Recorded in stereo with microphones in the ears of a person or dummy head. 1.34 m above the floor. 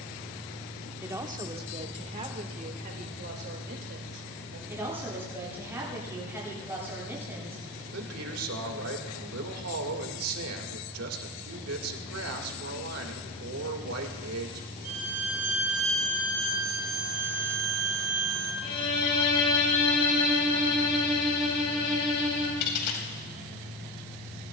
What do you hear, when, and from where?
1.0 s a woman speaking: 15° right (ahead or behind), 1.4 m; by 4.6 s 60° right (ahead or behind), 3 m
4.7 s a woman speaking: 15° right (ahead or behind), 7.5 m
7.9 s a man speaking: 85° right, 2 m
14.8 s a violin: 70° right (ahead or behind), 4.5 m
18.6 s a violin: 35° left (ahead or behind), 7 m
22.6 s a dropped coin: 55° left (ahead or behind), 2.5 m